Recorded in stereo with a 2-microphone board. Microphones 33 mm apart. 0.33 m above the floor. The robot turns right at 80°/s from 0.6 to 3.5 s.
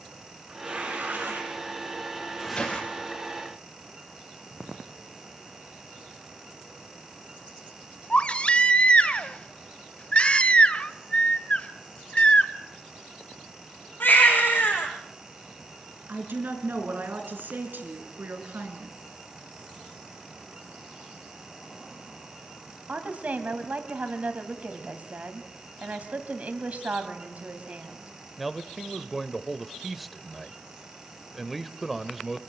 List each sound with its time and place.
0.5 s tearing paper: 155° right, 5 m; by 2.9 s 30° left, 5 m
2.1 s a microwave: 5° right (ahead or behind), 6 m; by 2.8 s 50° left (ahead or behind), 6 m
8.1 s a baby crying: 35° left (ahead or behind), 1.1 m
14.0 s a baby crying: 85° left, 6.5 m
16.1 s a woman speaking: 70° right (ahead or behind), 4 m
22.9 s a woman speaking: 50° right (ahead or behind), 2.5 m
28.4 s a man speaking: centre (ahead or behind), 0.9 m